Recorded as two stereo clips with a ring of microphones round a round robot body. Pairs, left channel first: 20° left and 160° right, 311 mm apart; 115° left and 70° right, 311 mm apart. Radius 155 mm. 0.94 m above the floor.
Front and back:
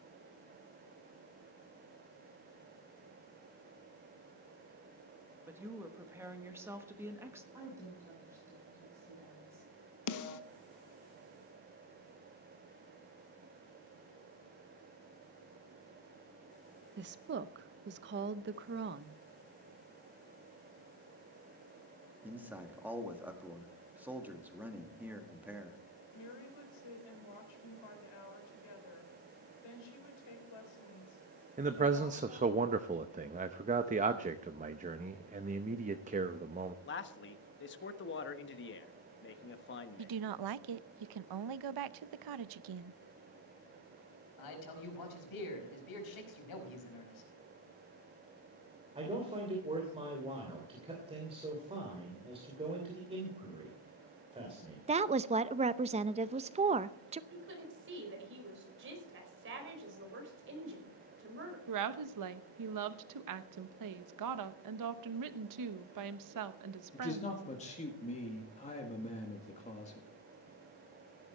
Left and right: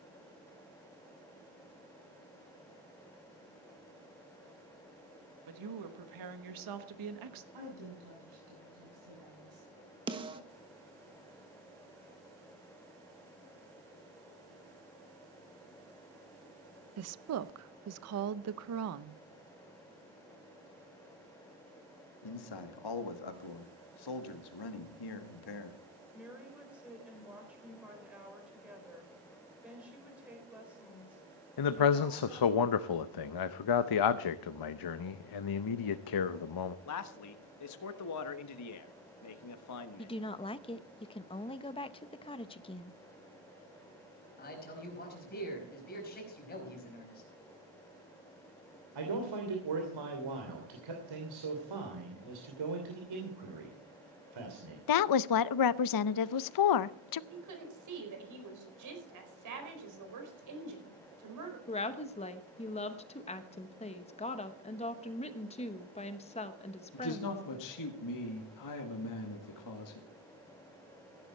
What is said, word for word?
But you were preparing yourself to be an expert. I didn't understand. This book was called the Quran. Inside, all was uproar, soldiers running here and there. Mary would sit and watch me by the hour together. Then she would take lessons. In the presence of so wonderful a thing, I forgot the object of my journey and the immediate care of the moment. Lastly, they squirt the water into the air, making a fine mist. If you do not like it, you can only go back to the cottage again. I tell you, watch his beard. His beard shakes, you know he's in earnest. I don't find it worth my while to cut things so fine as to go into the inquiry. Fascinating. That was what a representative was for. To you couldn't see that he was just as savage as the worst Injun. To murder. Throughout his life, he loved to act in plays, got up, and often written too, by himself and his friends. It does not but suit me. I am a man of the closet.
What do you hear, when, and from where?
5.5 s a woman speaking: 75° right, 1.4 m
7.5 s a woman speaking: 75° right, 7.5 m
10.1 s a snare drum: 5° left, 1.1 m
17.0 s a woman speaking: 105° right, 0.5 m
22.2 s a man speaking: 120° left, 1.7 m
26.1 s a woman speaking: 20° left, 4 m
31.6 s a man speaking: 135° left, 0.7 m
36.9 s a man speaking: 75° left, 1.2 m
40.0 s a woman speaking: 175° right, 0.6 m
44.4 s a man speaking: 50° left, 4.5 m
49.0 s a man speaking: 85° right, 3 m
54.9 s a woman speaking: 135° left, 0.6 m
57.3 s a woman speaking: 100° right, 4.5 m
61.7 s a woman speaking: straight behind, 1.0 m
66.9 s a man speaking: 90° left, 1.9 m